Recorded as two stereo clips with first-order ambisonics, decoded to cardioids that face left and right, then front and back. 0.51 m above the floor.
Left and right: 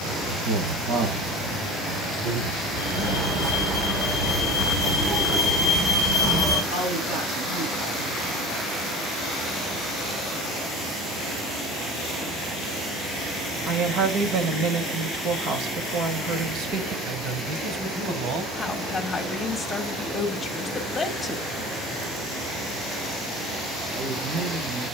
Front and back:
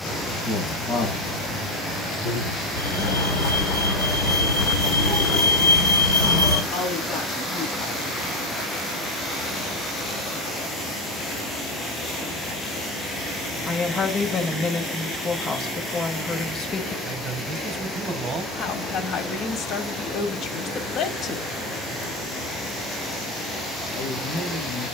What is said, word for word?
Wow. I had hardly been a minute in the toolhouse before I heard him speaking. I've done business with you of all. How had Irene started the overtures that led to it? I was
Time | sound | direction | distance
0.1 | a man speaking | 80° right | 2.5 m
2.8 | a fire alarm | 35° right | 4.5 m
6.7 | a woman speaking | 65° right | 9 m
13.7 | a woman speaking | 60° right | 2.5 m
17.1 | a man speaking | 120° right | 2.5 m
18.6 | a woman speaking | 15° left | 1.5 m
23.9 | a man speaking | 50° right | 2.5 m